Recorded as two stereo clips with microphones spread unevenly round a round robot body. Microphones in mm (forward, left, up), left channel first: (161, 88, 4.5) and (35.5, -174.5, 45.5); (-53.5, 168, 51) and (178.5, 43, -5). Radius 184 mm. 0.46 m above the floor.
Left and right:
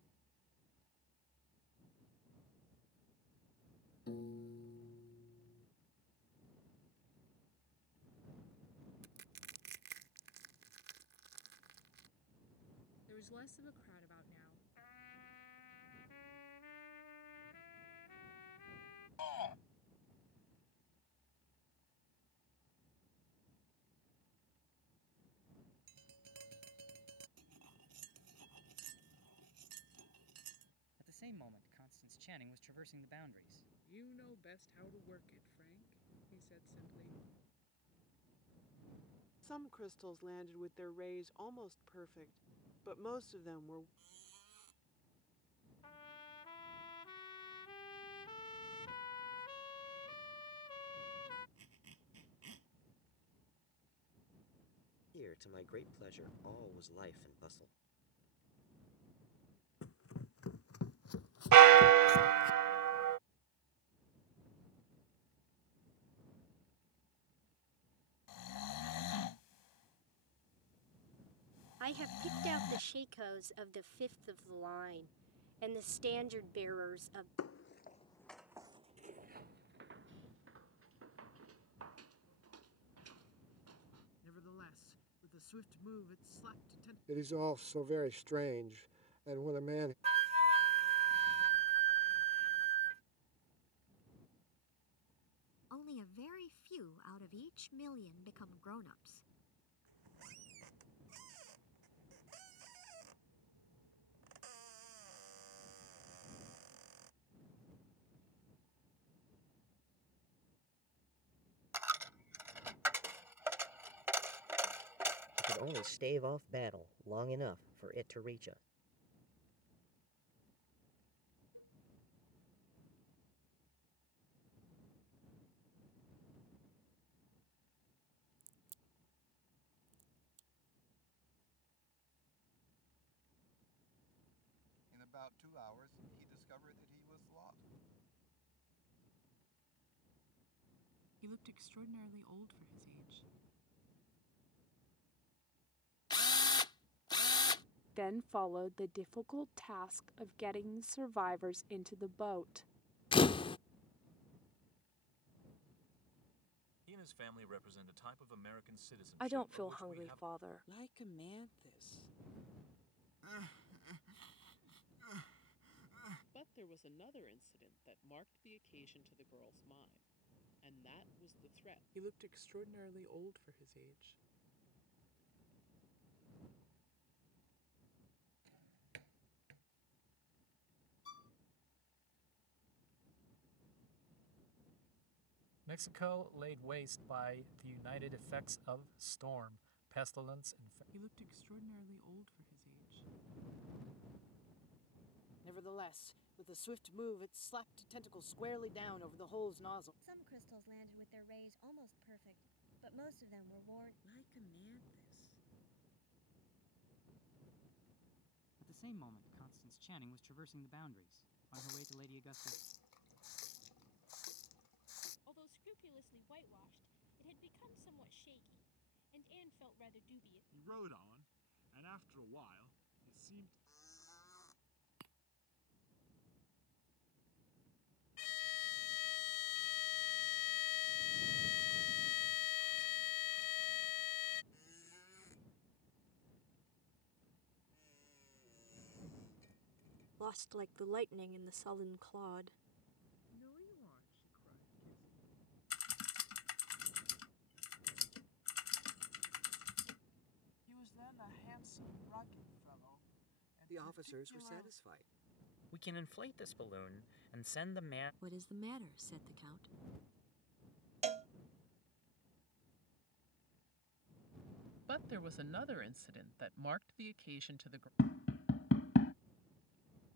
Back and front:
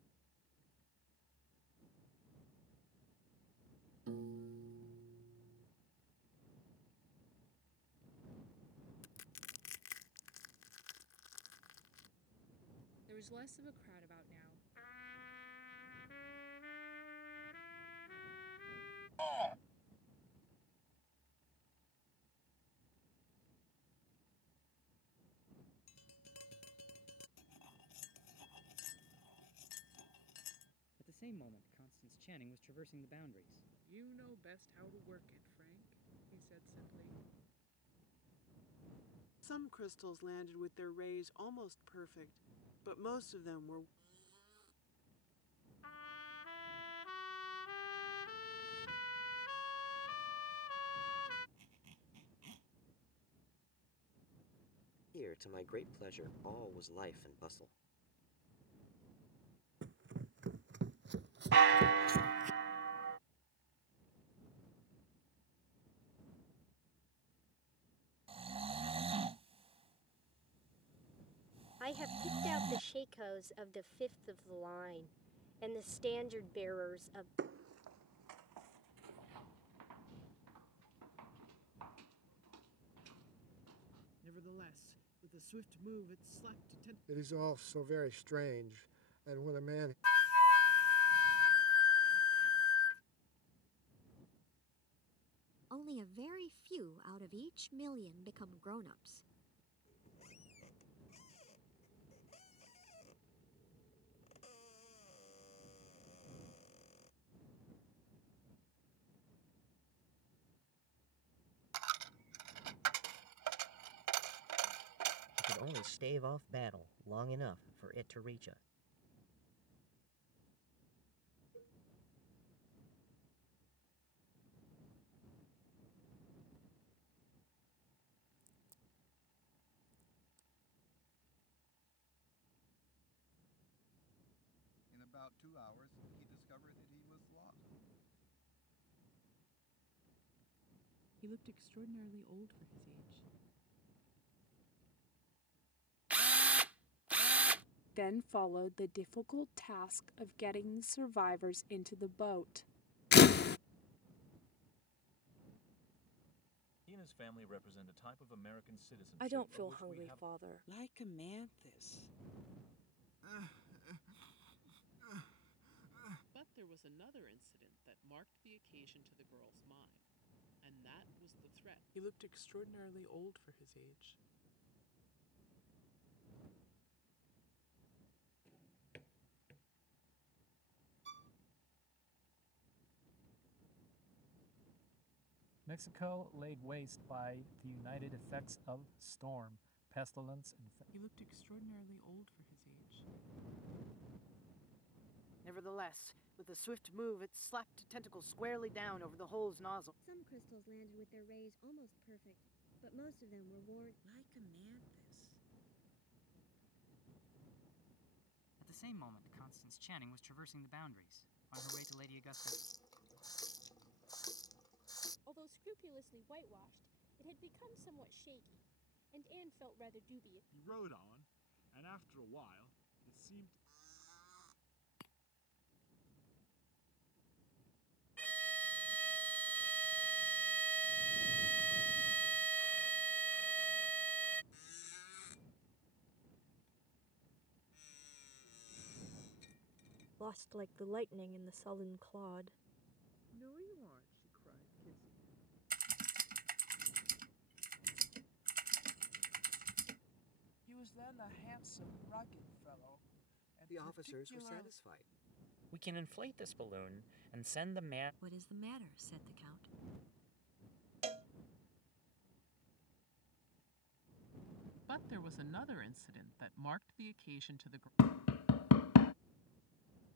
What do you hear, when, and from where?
4.1 s a piano: 10° left
9.0 s crushing: 170° right
13.1 s a woman speaking: 20° left
14.8 s a trumpet: 105° left
19.2 s a shout: 65° left
25.9 s tapping: 155° right
27.4 s cutlery clinking: 170° right
31.0 s a man speaking: 135° right
33.9 s a woman speaking: 10° left
39.4 s a woman speaking: 140° left
44.0 s a squeak: 110° right
45.8 s a trumpet: 125° left
51.6 s a zipper: 75° right
55.1 s a man speaking: 95° left
59.8 s running footsteps: 20° left; by 62.5 s 40° left
61.5 s a bell: 90° right
68.3 s snoring: 50° left
71.8 s a woman speaking: 105° right
77.4 s footsteps: 25° left; by 84.1 s 80° right
84.2 s a man speaking: 30° left
87.1 s a man speaking: 45° right
90.0 s a flute: 175° left
95.7 s a woman speaking: 45° left
99.8 s a squeak: 135° right
111.7 s a dropped coin: 30° right
115.4 s a man speaking: 55° right
121.5 s a cowbell: 155° right
128.4 s a crack: 110° right
134.9 s a man speaking: 145° right
141.2 s a woman speaking: 100° right
146.1 s a drill: 25° left
148.0 s a woman speaking: 140° left
153.1 s a camera shutter: 110° left
156.9 s a man speaking: 130° right
159.2 s a woman speaking: 20° right
160.7 s a woman speaking: 85° left
163.2 s crying: 80° right
166.3 s a woman speaking: straight ahead
171.9 s a woman speaking: 175° right
178.4 s a drawer: 125° right
181.1 s a violin: 20° left
185.7 s a man speaking: 105° right
190.9 s a woman speaking: 165° right
195.4 s a man speaking: 45° left
200.0 s a woman speaking: 140° right
204.0 s a woman speaking: 10° left
208.6 s a man speaking: 140° left
211.5 s a running tap: 75° left
215.3 s a woman speaking: 50° left
220.5 s a man speaking: 160° right
223.7 s a squeak: 15° right
225.0 s breaking glass: 165° right
228.2 s a violin: 65° left
234.5 s a squeak: 150° left
240.2 s a woman speaking: 100° right
243.3 s a woman speaking: 50° left
245.7 s typing on a keyboard: 25° left
250.7 s a woman speaking: 90° left
253.7 s a man speaking: 160° right
255.7 s a man speaking: 20° left
258.2 s a woman speaking: 40° right
261.0 s a cowbell: 50° right
264.9 s a woman speaking: 70° right
268.0 s tapping: 130° left